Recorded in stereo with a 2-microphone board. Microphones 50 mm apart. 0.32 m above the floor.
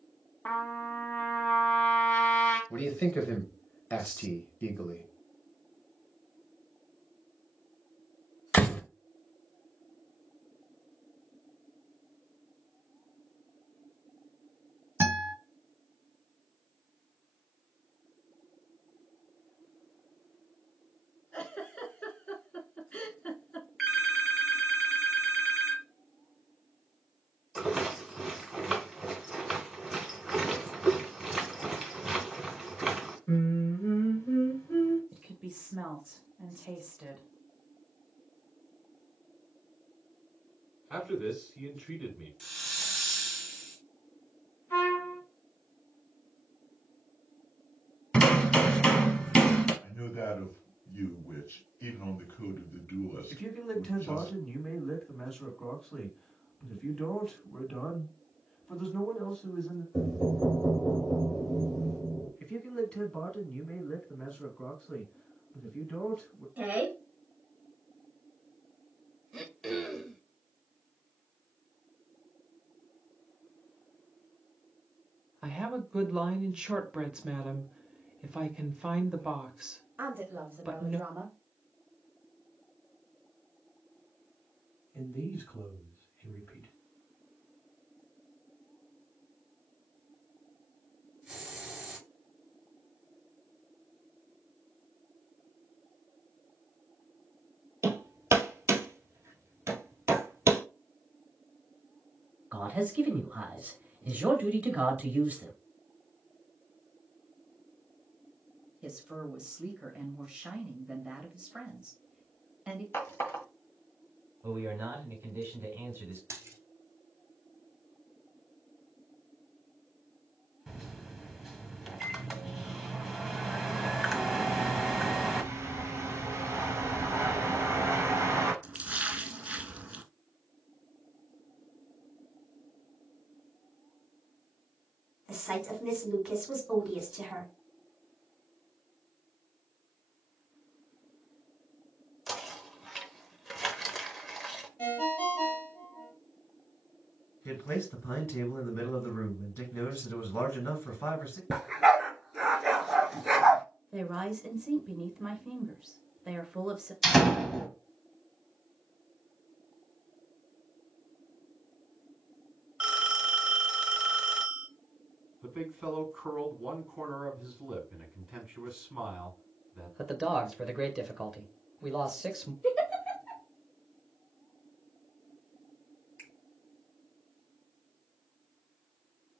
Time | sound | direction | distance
0.5 | a trumpet | 35° left (ahead or behind) | 1.2 m
2.7 | a man speaking | 35° left (ahead or behind) | 1.1 m
8.5 | a door slam | 30° left (ahead or behind) | 0.7 m
15.0 | a guitar | 55° right (ahead or behind) | 2.5 m
21.3 | a giggle | 30° left (ahead or behind) | 1.1 m
23.8 | a phone ringing | centre (ahead or behind) | 1.6 m
27.6 | a rattle | 10° right (ahead or behind) | 3 m
33.3 | singing | 80° left | 1.8 m
35.1 | a woman speaking | 20° right (ahead or behind) | 1.1 m
40.9 | a man speaking | 5° right (ahead or behind) | 2.5 m
42.4 | a hiss | 5° left (ahead or behind) | 1.5 m
44.7 | a trumpet | 55° left (ahead or behind) | 2 m
48.1 | hammering | 20° left (ahead or behind) | 1.2 m
49.8 | a man speaking | 50° left (ahead or behind) | 1.9 m
53.3 | a man speaking | 15° left (ahead or behind) | 2 m
59.9 | knocking | centre (ahead or behind) | 1.5 m
62.4 | a man speaking | 20° left (ahead or behind) | 2 m
66.6 | a woman speaking | 35° right (ahead or behind) | 1.5 m
69.3 | throat clearing | 5° left (ahead or behind) | 0.8 m
75.4 | a woman speaking | 15° right (ahead or behind) | 1.0 m
80.0 | a woman speaking | 45° right (ahead or behind) | 1.4 m
84.9 | a man speaking | 50° left (ahead or behind) | 2.5 m
91.3 | a hiss | 10° right (ahead or behind) | 2.5 m
97.8 | hammering | 70° right (ahead or behind) | 1.8 m
102.5 | a man speaking | 35° right (ahead or behind) | 1.1 m
108.8 | a woman speaking | 20° right (ahead or behind) | 1.8 m
112.9 | a running tap | 55° left (ahead or behind) | 1.2 m
114.4 | a man speaking | 50° right (ahead or behind) | 2.5 m
116.3 | a dropped coin | 85° right | 1.6 m
120.7 | a microwave | centre (ahead or behind) | 1.4 m
124.4 | a bird | 75° right (ahead or behind) | 1.9 m
128.6 | a splash | 30° right (ahead or behind) | 0.5 m
135.3 | a woman speaking | 10° right (ahead or behind) | 2.5 m
142.3 | knocking | centre (ahead or behind) | 0.8 m
144.8 | a ringtone | 40° left (ahead or behind) | 1.8 m
147.4 | a man speaking | 55° left (ahead or behind) | 3 m
151.5 | a dog barking | 5° right (ahead or behind) | 1.1 m
153.9 | a woman speaking | 15° right (ahead or behind) | 0.8 m
157.0 | a door slam | centre (ahead or behind) | 1.2 m
162.8 | a phone ringing | 20° right (ahead or behind) | 0.7 m
165.4 | a man speaking | 15° right (ahead or behind) | 3 m
170.0 | a man speaking | 10° right (ahead or behind) | 0.9 m
172.6 | a giggle | 20° left (ahead or behind) | 1.7 m
176.2 | a finger snap | 45° left (ahead or behind) | 2.5 m